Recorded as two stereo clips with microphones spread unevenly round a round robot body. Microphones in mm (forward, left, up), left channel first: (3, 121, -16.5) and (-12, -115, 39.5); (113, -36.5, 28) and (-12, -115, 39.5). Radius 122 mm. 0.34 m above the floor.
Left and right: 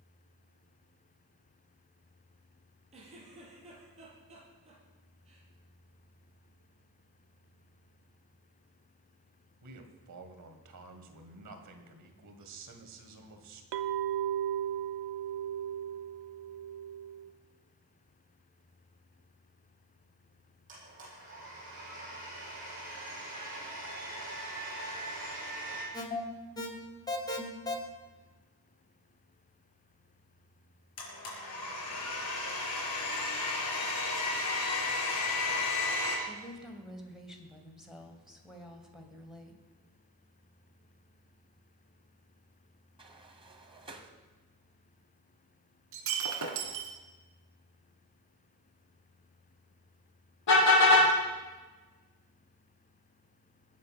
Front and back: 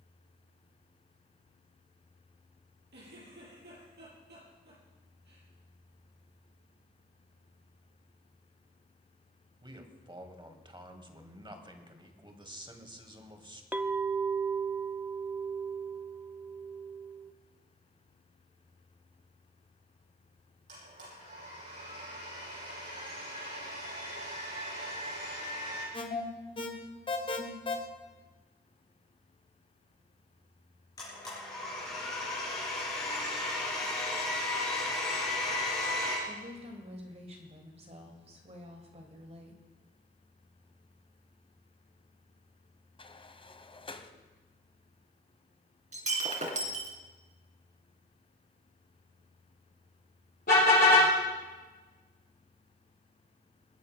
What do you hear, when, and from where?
2.9 s a giggle: 160° right, 5.5 m
9.6 s a man speaking: 90° right, 2 m
13.7 s a clink: 65° right, 0.7 m
20.7 s a blender: 150° right, 8.5 m
25.9 s an alarm: 45° left, 1.7 m
31.0 s a blender: 105° left, 4.5 m
36.3 s a woman speaking: 165° left, 1.9 m
43.0 s a sliding door: 20° right, 1.2 m
45.9 s breaking glass: 110° right, 2.5 m
50.5 s a car horn: 80° left, 6 m